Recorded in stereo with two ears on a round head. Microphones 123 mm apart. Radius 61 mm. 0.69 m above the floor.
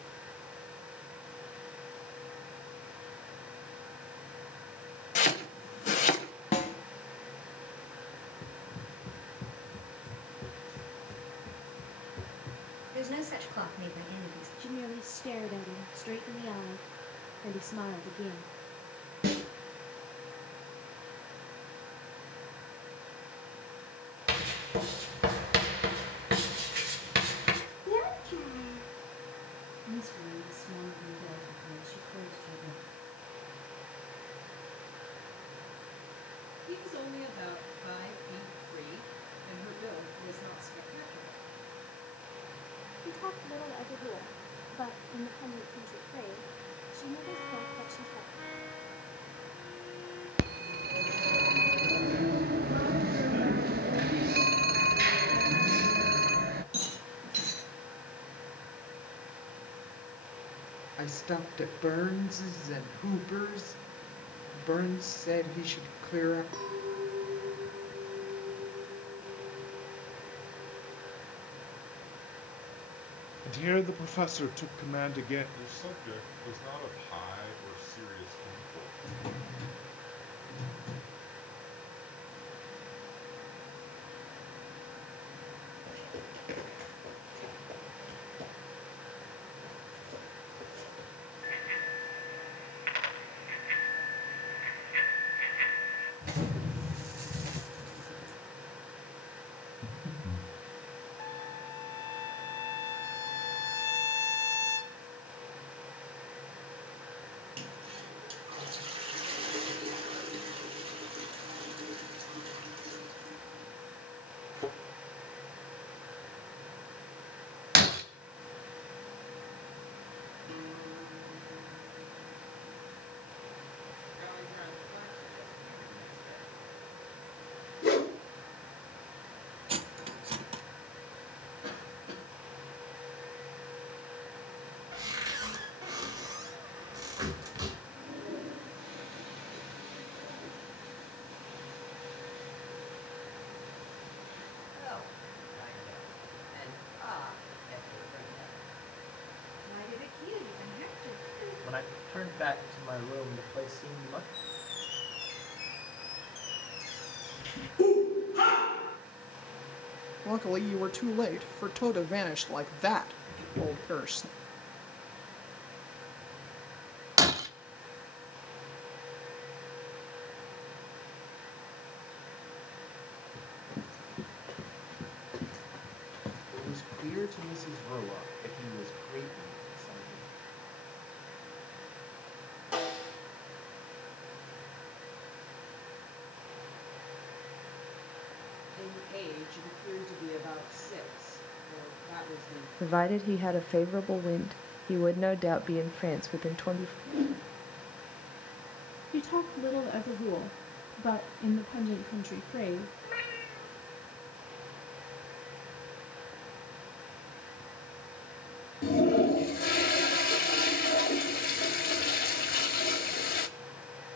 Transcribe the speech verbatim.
There's no such cloth made by entities. She merely stared at him, straight in the eye, and he smiled again. Misery swung indulgently as she closed her book. He was only about five feet three, and her build was not spectacular. He talked little as a rule, but in the hundredth century phrase, she never spoke what she said. I stopped at Burns's and Hooper's. Burns said he should clear up. And here the professor took command again. Their subject was not of high or serious import. Going around quite suggesting everything has better people. Oh, right again. And ah, Ekaterina. Why did Achilles and Hector too? When I turned back to my room, the place seemed much... Luckily, you were too late, for Tota vanished like that, old curse. It was clear to Missus Verloc that he was greatly excited. In age, it appeared to be about six, though that was the... Provided he had a favorable wind, he would no doubt be in France within twenty-four... She talked little as a rule, but in the pungent country phrase...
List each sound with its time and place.
5.2 s chopping: 55° left (ahead or behind), 1.7 m
6.5 s a snare drum: 45° left (ahead or behind), 1.6 m
8.4 s running footsteps: 40° left (ahead or behind), 1.9 m; by 12.8 s 30° left (ahead or behind), 4.5 m
12.9 s a woman speaking: 75° right (ahead or behind), 3.5 m
14.6 s a woman speaking: 10° left (ahead or behind), 1.3 m
19.2 s a snare drum: 75° right (ahead or behind), 2.5 m
24.3 s writing: 75° right (ahead or behind), 3 m
27.9 s a child speaking: 65° left (ahead or behind), 1.0 m
29.9 s a woman speaking: 20° right (ahead or behind), 5 m
36.7 s a woman speaking: 85° right, 6.5 m
43.0 s a woman speaking: 20° left (ahead or behind), 2.0 m
47.2 s a violin: 5° right (ahead or behind), 5.5 m
50.4 s a phone ringing: 70° right (ahead or behind), 0.6 m
56.7 s a rattle: 50° right (ahead or behind), 9 m
61.0 s a woman speaking: 65° left (ahead or behind), 2.5 m
66.5 s a clink: 30° right (ahead or behind), 0.7 m
73.5 s a man speaking: 50° left (ahead or behind), 1.2 m
75.5 s a man speaking: 15° left (ahead or behind), 4 m
79.0 s a drawer: 35° left (ahead or behind), 1.6 m
85.9 s footsteps: 65° right (ahead or behind), 9.5 m; by 91.1 s 40° right (ahead or behind), 9.5 m
91.4 s a bicycle bell: 65° right (ahead or behind), 5 m
96.2 s an explosion: 65° right (ahead or behind), 3.5 m
99.8 s breathing: 10° right (ahead or behind), 5 m
101.2 s a trumpet: 20° left (ahead or behind), 1.9 m
107.6 s a toilet flushing: 40° right (ahead or behind), 1.4 m
114.5 s a thud: 20° right (ahead or behind), 4.5 m
117.8 s breaking glass: 75° right (ahead or behind), 1.7 m
120.5 s a guitar: 55° right (ahead or behind), 8 m
124.2 s a woman speaking: 80° right, 5.5 m
127.8 s a whoosh: 75° left (ahead or behind), 2.5 m
129.7 s cutlery clinking: 40° right (ahead or behind), 0.5 m
131.6 s a cough: 40° right (ahead or behind), 9.5 m
134.9 s a cupboard door: 25° right (ahead or behind), 1.5 m
137.9 s a toilet flushing: 90° right, 7.5 m
144.8 s a woman speaking: 10° left (ahead or behind), 6 m
149.7 s a woman speaking: 70° right (ahead or behind), 5 m
151.6 s a man speaking: centre (ahead or behind), 4 m
154.3 s a squeak: 55° left (ahead or behind), 2 m
157.8 s a shout: 70° left (ahead or behind), 2 m
160.2 s a woman speaking: 5° left (ahead or behind), 1.1 m
163.3 s a squeak: 50° right (ahead or behind), 2 m
167.2 s breaking glass: 25° right (ahead or behind), 0.9 m
173.3 s running footsteps: 30° right (ahead or behind), 5 m; by 177.5 s 20° left (ahead or behind), 5 m
176.5 s a man speaking: 5° left (ahead or behind), 3 m
182.7 s a snare drum: 10° right (ahead or behind), 6.5 m
188.8 s a woman speaking: 10° right (ahead or behind), 5.5 m
192.8 s a woman speaking: 5° left (ahead or behind), 0.8 m
197.1 s a whoosh: 55° right (ahead or behind), 8.5 m
199.1 s a woman speaking: 50° left (ahead or behind), 1.3 m
203.0 s a cat meowing: 65° left (ahead or behind), 3 m
208.8 s a toilet flushing: 70° left (ahead or behind), 1.0 m